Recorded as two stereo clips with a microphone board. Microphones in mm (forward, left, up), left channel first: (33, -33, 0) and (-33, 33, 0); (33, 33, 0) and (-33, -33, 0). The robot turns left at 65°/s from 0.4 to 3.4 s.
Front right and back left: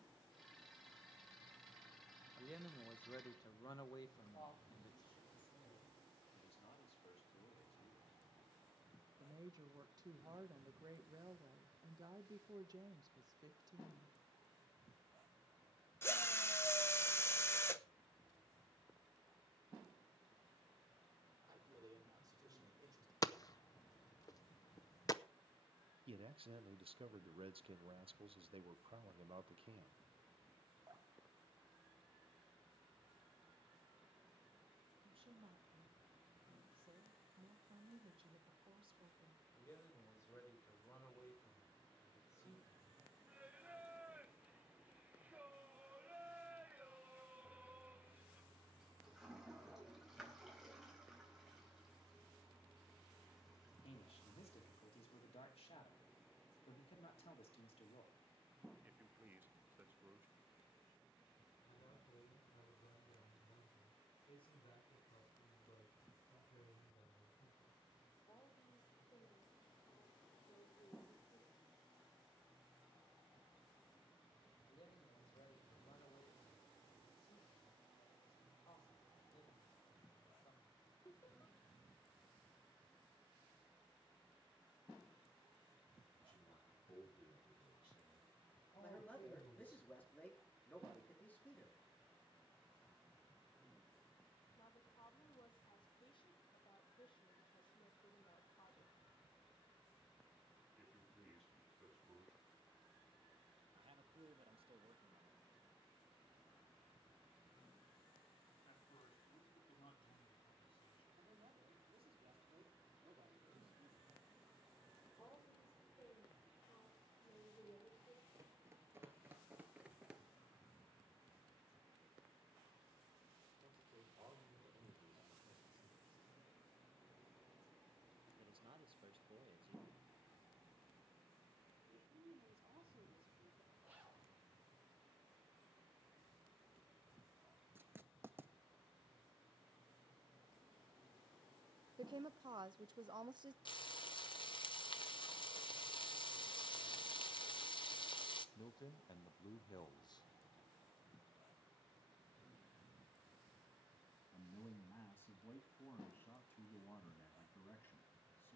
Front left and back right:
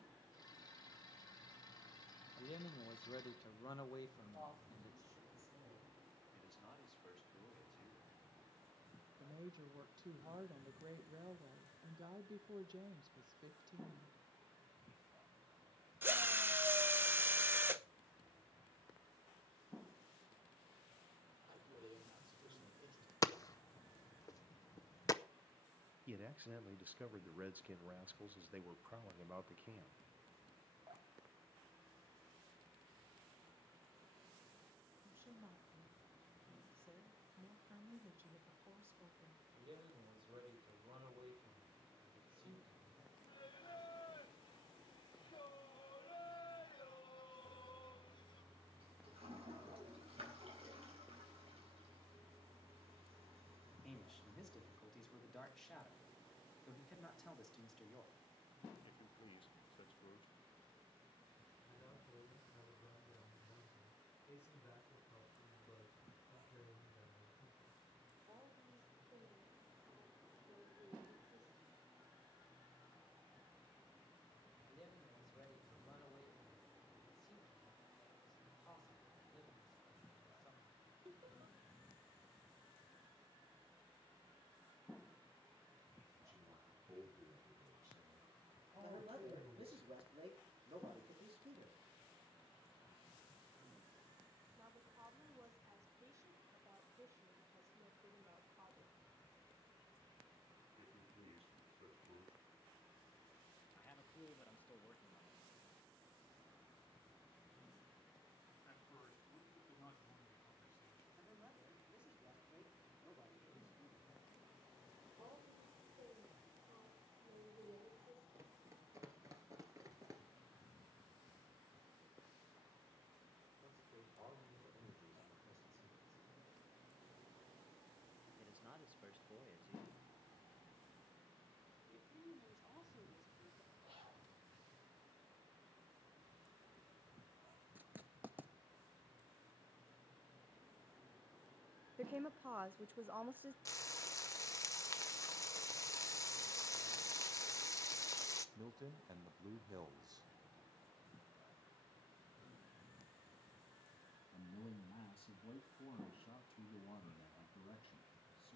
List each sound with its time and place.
2.4 s a man speaking: 65° left, 1.0 m; by 5.0 s straight ahead, 1.0 m
4.0 s a woman speaking: 80° right, 8.5 m
6.3 s a man speaking: 40° right, 3.5 m
9.2 s a woman speaking: straight behind, 1.3 m
16.0 s a drill: 85° right, 0.6 m
21.4 s a man speaking: 170° right, 6 m
23.2 s hammering: 5° right, 0.6 m
26.1 s a man speaking: 150° left, 0.8 m
30.9 s dripping: 175° right, 1.3 m
35.0 s a woman speaking: 160° left, 2 m
39.5 s a man speaking: 105° right, 5 m
43.3 s singing: 65° left, 0.7 m
47.4 s a toilet flushing: 140° right, 4 m
53.8 s a man speaking: 40° right, 3 m
58.8 s a man speaking: 65° left, 0.8 m
61.7 s a man speaking: 25° right, 5.5 m
68.3 s a woman speaking: 90° right, 4 m
74.7 s a man speaking: 45° right, 5.5 m
81.0 s laughter: 100° right, 1.2 m
86.1 s a man speaking: 75° right, 6.5 m
88.8 s a man speaking: 120° right, 4 m
94.6 s a woman speaking: 75° right, 2 m
100.8 s a man speaking: 130° right, 7 m
103.8 s a man speaking: 120° left, 1.4 m
108.6 s a man speaking: 25° right, 5.5 m
111.2 s a man speaking: 145° left, 4.5 m
115.2 s a woman speaking: 110° right, 5.5 m
118.3 s running footsteps: 175° left, 2 m; by 120.2 s 145° right, 1.8 m
123.6 s a man speaking: 170° left, 4.5 m
128.4 s a man speaking: 150° left, 1.1 m
131.9 s a woman speaking: 140° left, 3 m
133.8 s a zipper: 150° right, 4 m
137.8 s writing: 175° left, 0.5 m
142.0 s a woman speaking: 160° left, 0.6 m
143.7 s frying: 15° right, 0.7 m
148.6 s a man speaking: 85° right, 0.6 m
154.3 s a man speaking: 15° left, 1.7 m